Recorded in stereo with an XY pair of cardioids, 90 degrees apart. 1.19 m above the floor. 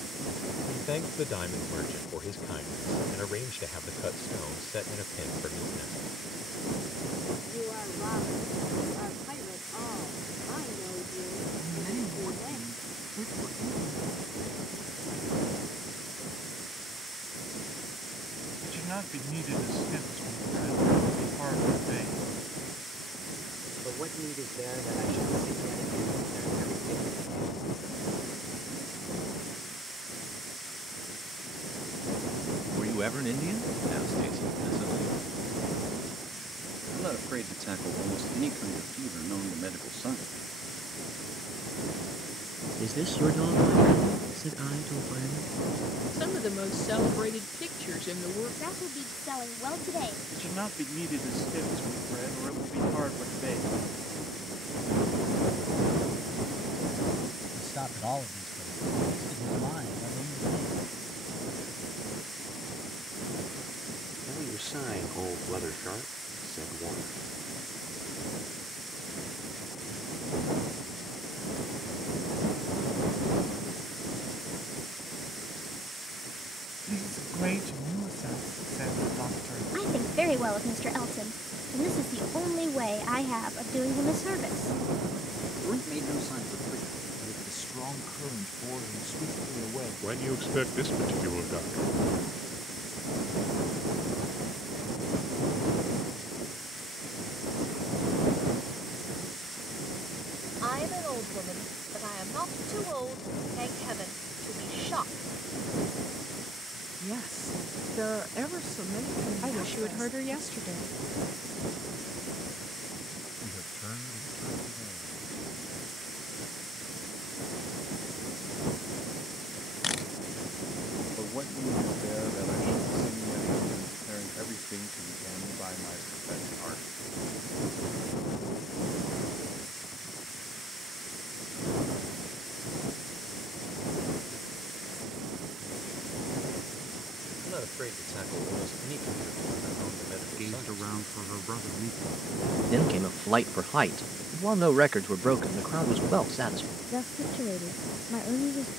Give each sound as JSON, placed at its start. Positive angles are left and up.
{"t": 0.7, "sound": "a man speaking", "azimuth_deg": 70}
{"t": 7.5, "sound": "a woman speaking", "azimuth_deg": 35}
{"t": 11.6, "sound": "a woman speaking", "azimuth_deg": -25}
{"t": 18.6, "sound": "a man speaking", "azimuth_deg": -30}
{"t": 23.8, "sound": "a man speaking", "azimuth_deg": -30}
{"t": 32.7, "sound": "a man speaking", "azimuth_deg": -15}
{"t": 36.9, "sound": "a man speaking", "azimuth_deg": -50}
{"t": 42.8, "sound": "a man speaking", "azimuth_deg": -30}
{"t": 46.1, "sound": "a woman speaking", "azimuth_deg": 50}
{"t": 48.6, "sound": "a woman speaking", "azimuth_deg": 60}
{"t": 50.3, "sound": "a man speaking", "azimuth_deg": 10}
{"t": 57.5, "sound": "a man speaking", "azimuth_deg": 25}
{"t": 64.3, "sound": "a man speaking", "azimuth_deg": -5}
{"t": 76.9, "sound": "a man speaking", "azimuth_deg": -10}
{"t": 79.7, "sound": "a woman speaking", "azimuth_deg": 0}
{"t": 85.5, "sound": "a man speaking", "azimuth_deg": 10}
{"t": 87.5, "sound": "a man speaking", "azimuth_deg": 35}
{"t": 90.0, "sound": "a man speaking", "azimuth_deg": 10}
{"t": 100.6, "sound": "a woman speaking", "azimuth_deg": -20}
{"t": 107.0, "sound": "a woman speaking", "azimuth_deg": -10}
{"t": 109.4, "sound": "a woman speaking", "azimuth_deg": 10}
{"t": 113.4, "sound": "a man speaking", "azimuth_deg": 30}
{"t": 119.8, "sound": "a camera shutter", "azimuth_deg": 50}
{"t": 121.2, "sound": "a man speaking", "azimuth_deg": 25}
{"t": 137.4, "sound": "a man speaking", "azimuth_deg": -25}
{"t": 140.3, "sound": "a man speaking", "azimuth_deg": -50}
{"t": 142.7, "sound": "a man speaking", "azimuth_deg": -15}
{"t": 146.9, "sound": "a woman speaking", "azimuth_deg": 45}